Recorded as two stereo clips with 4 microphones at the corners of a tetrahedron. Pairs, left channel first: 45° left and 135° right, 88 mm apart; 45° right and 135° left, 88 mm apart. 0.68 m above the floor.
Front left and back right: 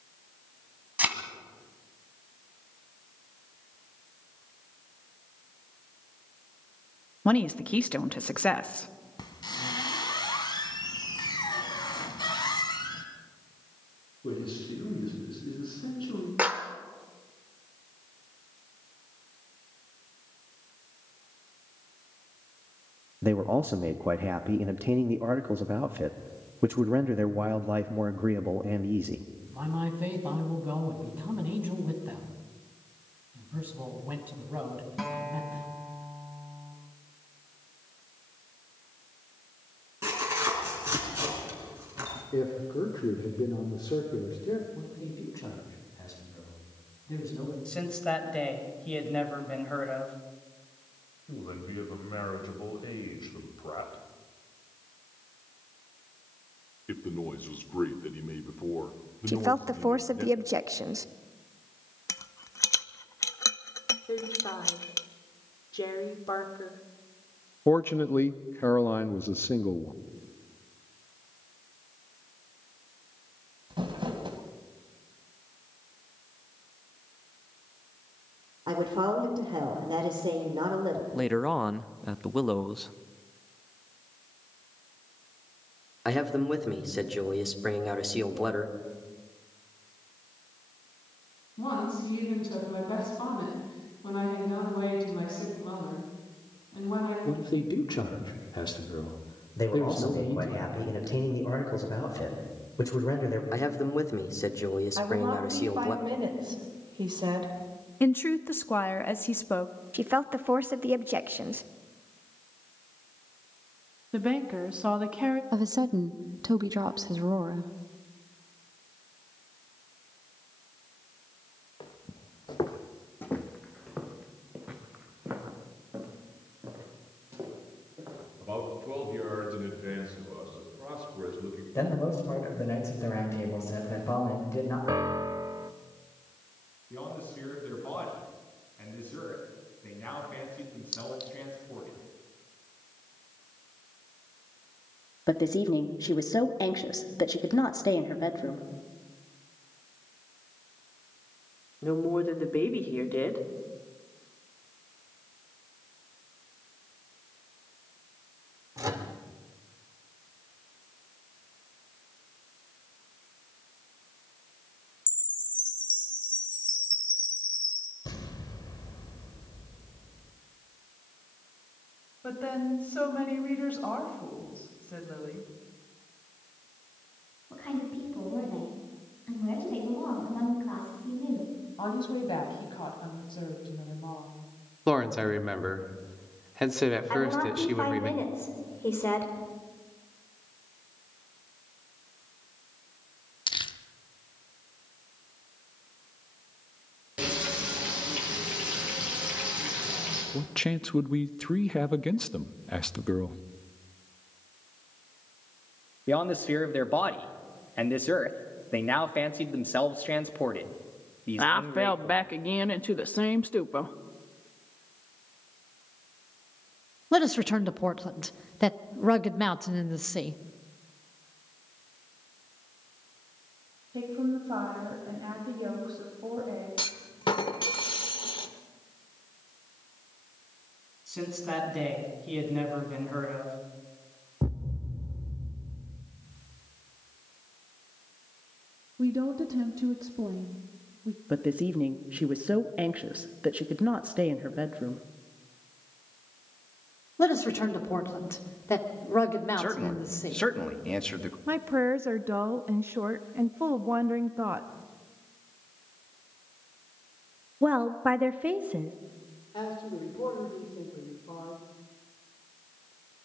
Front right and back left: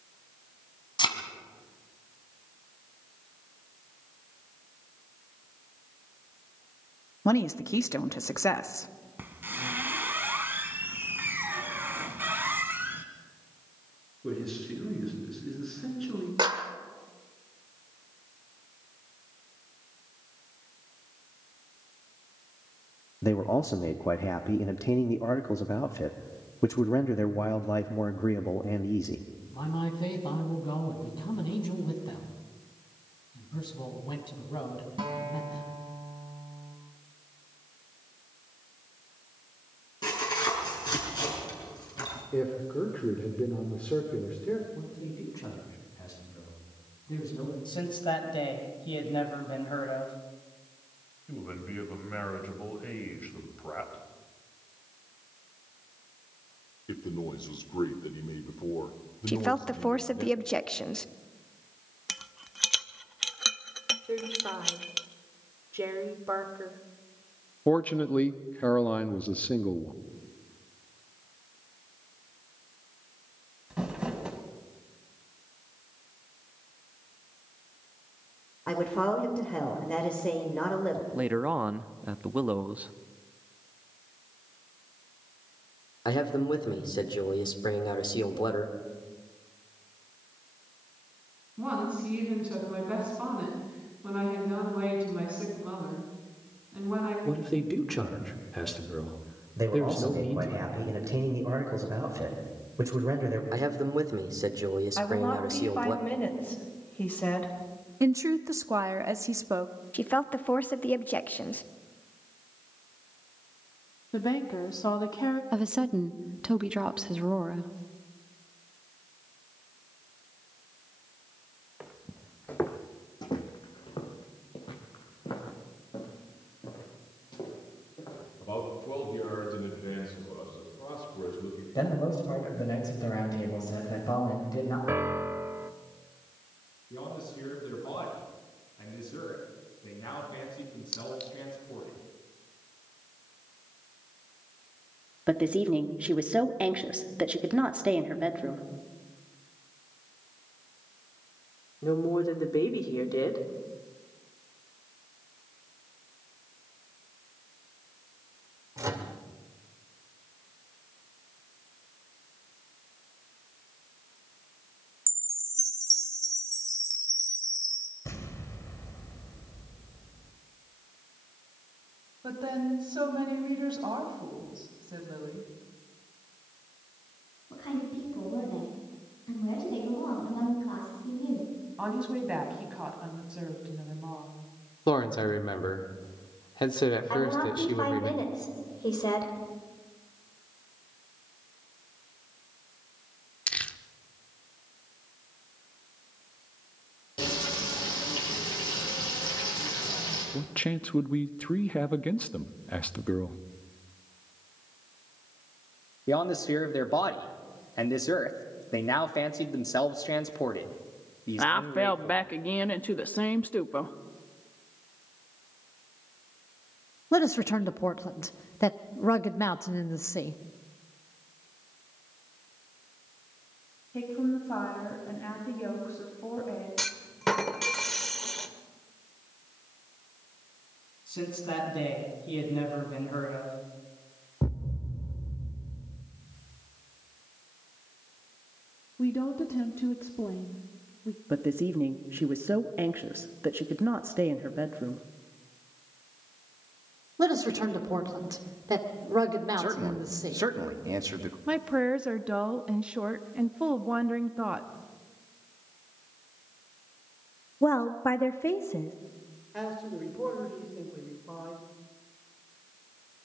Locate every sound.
1.0 s a thud: 65° right, 2.0 m
7.2 s a woman speaking: 20° right, 0.7 m
9.2 s a squeak: 70° left, 1.3 m
14.2 s a man speaking: 40° left, 9 m
16.4 s a clap: 155° left, 1.8 m
23.2 s a man speaking: 80° right, 0.7 m
29.5 s a man speaking: 65° right, 4 m
35.0 s a guitar: 135° left, 3 m
40.0 s tearing paper: 75° right, 6.5 m
42.3 s a man speaking: 25° left, 2 m
44.7 s a man speaking: straight ahead, 6.5 m
47.6 s a man speaking: 35° right, 3.5 m
51.3 s a man speaking: 25° left, 3.5 m
56.9 s a man speaking: 20° right, 1.6 m
59.3 s a woman speaking: 120° right, 0.7 m
62.1 s a rattle: 45° left, 0.5 m
64.1 s a woman speaking: 80° left, 1.8 m
67.7 s a man speaking: 10° left, 0.6 m
73.7 s crumpling: 145° right, 3 m
78.7 s a woman speaking: 120° right, 2.5 m
81.1 s a man speaking: 130° left, 0.5 m
86.0 s a man speaking: 45° right, 2.0 m
91.6 s a woman speaking: 60° left, 7.5 m
97.2 s a man speaking: 40° left, 1.9 m
99.6 s a man speaking: 85° left, 2.5 m
103.5 s a man speaking: 95° left, 1.5 m
105.0 s a woman speaking: 110° right, 3.5 m
108.0 s a woman speaking: 100° left, 0.8 m
109.9 s a woman speaking: 95° right, 0.8 m
114.1 s a woman speaking: 60° right, 1.1 m
115.5 s a woman speaking: 150° right, 0.8 m
121.8 s footsteps: 50° left, 2 m; by 128.3 s 75° right, 8 m
128.4 s a man speaking: 60° right, 9.5 m
131.8 s a man speaking: 10° right, 4 m
134.9 s a piano: 170° right, 0.9 m
136.9 s a man speaking: 25° right, 6.5 m
140.9 s a clink: 30° left, 1.6 m
145.3 s a woman speaking: 65° left, 1.4 m
151.8 s a woman speaking: 15° right, 1.9 m
158.8 s a microwave: straight behind, 2 m
165.1 s a chime: 40° left, 3.5 m
168.1 s an explosion: 10° left, 1.6 m
172.2 s a woman speaking: 115° left, 4.5 m
177.5 s a woman speaking: 25° right, 7 m
181.8 s a woman speaking: 55° left, 4.5 m
184.9 s a man speaking: 50° right, 1.3 m
187.1 s a woman speaking: 15° right, 3.5 m
193.5 s crumpling: 30° left, 0.6 m
197.2 s frying: 60° right, 9 m
200.3 s a man speaking: 20° right, 0.6 m
206.1 s a man speaking: 20° right, 0.9 m
211.4 s a woman speaking: 5° right, 0.5 m
217.1 s a man speaking: 40° right, 0.6 m
223.9 s a woman speaking: 100° right, 3.5 m
226.8 s a clunk: 40° left, 1.1 m
231.1 s a man speaking: 45° right, 6 m
234.4 s a thud: 95° right, 0.8 m
239.0 s a woman speaking: 100° right, 1.1 m
241.3 s a woman speaking: 165° left, 0.8 m
247.2 s a man speaking: 100° left, 1.8 m
249.6 s a man speaking: 125° left, 1.3 m
251.5 s a woman speaking: 160° right, 0.8 m
257.6 s a woman speaking: 75° right, 0.6 m
259.5 s a man speaking: 45° left, 3 m